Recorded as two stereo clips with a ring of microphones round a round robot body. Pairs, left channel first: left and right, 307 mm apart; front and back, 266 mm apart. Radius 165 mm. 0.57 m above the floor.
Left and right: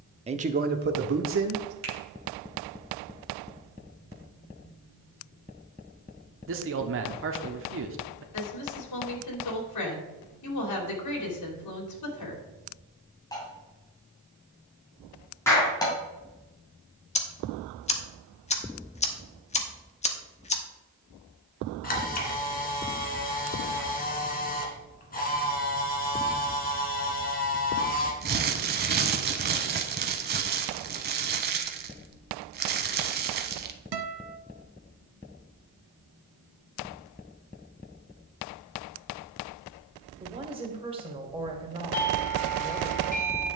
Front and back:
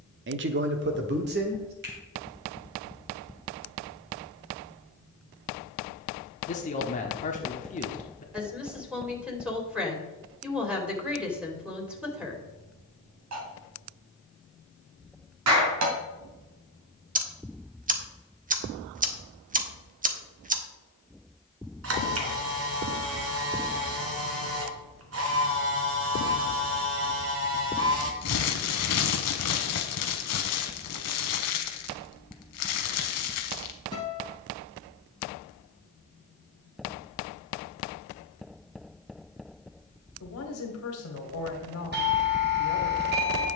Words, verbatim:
Ain't you going to put the boots in? This the old man harshly refused. As Missus Wilmington told Fred, you will have the greatest influence with her. One is impersonal or acknowledged.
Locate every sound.
0.3 s a man speaking: 155° right, 0.9 m; by 1.7 s 125° right, 1.5 m
1.8 s a finger snap: 125° right, 3 m
6.5 s a man speaking: 55° right, 1.1 m
8.3 s a woman speaking: 95° left, 3 m
13.3 s cutlery clinking: 170° left, 2.5 m
15.5 s a clap: 170° left, 4.5 m
17.1 s ticking: 145° left, 1.2 m
21.8 s a camera shutter: 150° left, 2.5 m
28.2 s crumpling: 35° right, 0.7 m
33.9 s a guitar: 75° right, 0.8 m
40.2 s a woman speaking: 20° right, 2 m
41.9 s a doorbell: 145° left, 1.9 m